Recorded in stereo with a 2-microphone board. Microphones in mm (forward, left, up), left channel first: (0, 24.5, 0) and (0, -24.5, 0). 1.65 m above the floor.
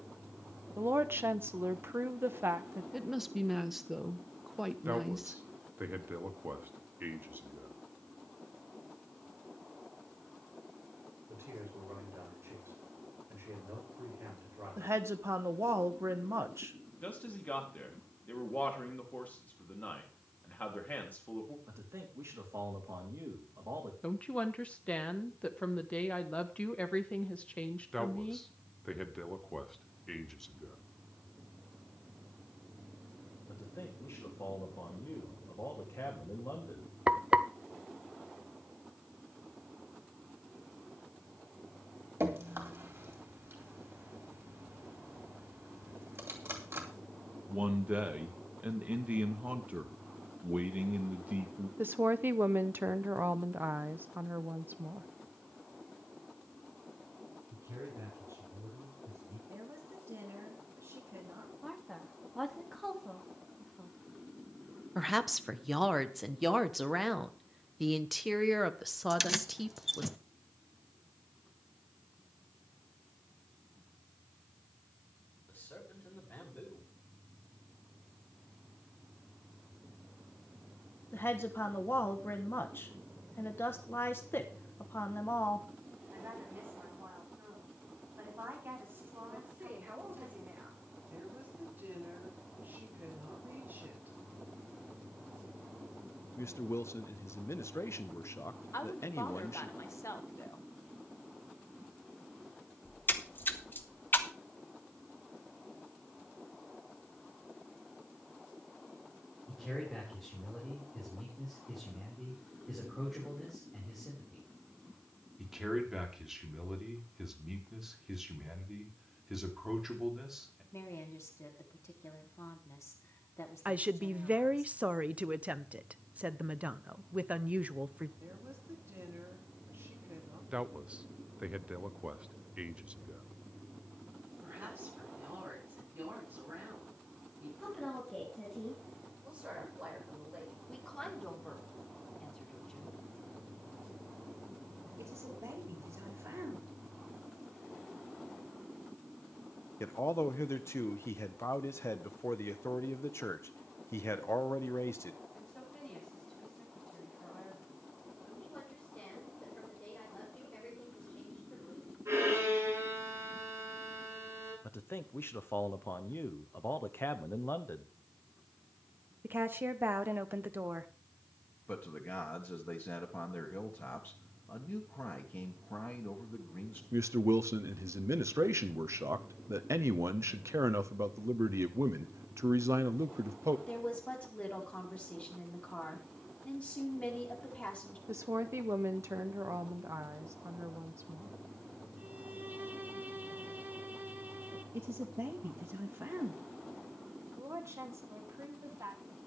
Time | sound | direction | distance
0.8 | a woman speaking | 55° right (ahead or behind) | 0.8 m
2.9 | a woman speaking | 5° right (ahead or behind) | 1.1 m
4.8 | a man speaking | 45° right (ahead or behind) | 1.4 m
11.3 | a man speaking | 60° right (ahead or behind) | 8.5 m
14.8 | a woman speaking | 65° right (ahead or behind) | 1.3 m
17.0 | a man speaking | 35° left (ahead or behind) | 3 m
21.7 | a man speaking | 80° right | 3.5 m
24.0 | a woman speaking | 25° left (ahead or behind) | 1.3 m
27.9 | a man speaking | 10° left (ahead or behind) | 1.6 m
33.5 | a man speaking | 85° left | 3 m
37.1 | frying | 25° right (ahead or behind) | 0.7 m
42.2 | dripping | 60° right (ahead or behind) | 2.5 m
47.5 | a man speaking | 35° right (ahead or behind) | 1.3 m
51.8 | a woman speaking | 45° right (ahead or behind) | 0.7 m
57.5 | a man speaking | 85° right | 6 m
59.5 | a woman speaking | 70° right (ahead or behind) | 4 m
61.6 | a woman speaking | centre (ahead or behind) | 2.5 m
65.0 | a woman speaking | 5° right (ahead or behind) | 1.1 m
69.1 | keys jangling | 5° right (ahead or behind) | 0.7 m
75.5 | a man speaking | 40° left (ahead or behind) | 7.5 m
81.1 | a woman speaking | 50° left (ahead or behind) | 1.2 m
86.1 | a woman speaking | 50° right (ahead or behind) | 9.5 m
89.3 | a woman speaking | 40° right (ahead or behind) | 4 m
91.1 | a woman speaking | 40° right (ahead or behind) | 9.5 m
96.4 | a man speaking | 70° left (ahead or behind) | 0.7 m
98.7 | a woman speaking | 75° left (ahead or behind) | 1.6 m
102.8 | a splash | 45° left (ahead or behind) | 1.1 m
109.5 | a man speaking | 5° left (ahead or behind) | 5 m
115.4 | a man speaking | 10° right (ahead or behind) | 3 m
120.7 | a woman speaking | 85° left | 3.5 m
123.7 | a woman speaking | 30° right (ahead or behind) | 0.6 m
128.2 | a woman speaking | 65° right (ahead or behind) | 2.5 m
130.5 | a man speaking | 25° right (ahead or behind) | 0.6 m
134.4 | a woman speaking | 55° right (ahead or behind) | 9.5 m
137.6 | a woman speaking | 5° left (ahead or behind) | 4 m
139.2 | a woman speaking | 25° right (ahead or behind) | 10 m
140.7 | a woman speaking | 15° left (ahead or behind) | 4 m
145.0 | a man speaking | 90° right | 5.5 m
149.8 | a man speaking | 65° left (ahead or behind) | 1.0 m
155.3 | a woman speaking | 15° left (ahead or behind) | 8 m
158.3 | a woman speaking | 30° left (ahead or behind) | 5.5 m
162.1 | a violin | 70° right (ahead or behind) | 8 m
164.6 | a man speaking | 55° left (ahead or behind) | 1.0 m
169.2 | a woman speaking | 50° right (ahead or behind) | 1.1 m
171.7 | a man speaking | 45° left (ahead or behind) | 1.5 m
176.9 | a man speaking | 75° right (ahead or behind) | 0.8 m
183.7 | a woman speaking | 25° left (ahead or behind) | 4.5 m
188.1 | a woman speaking | 75° right (ahead or behind) | 1.4 m
192.0 | a violin | 40° right (ahead or behind) | 1.4 m
194.7 | a man speaking | 65° right (ahead or behind) | 1.7 m
197.4 | a woman speaking | 80° right | 3 m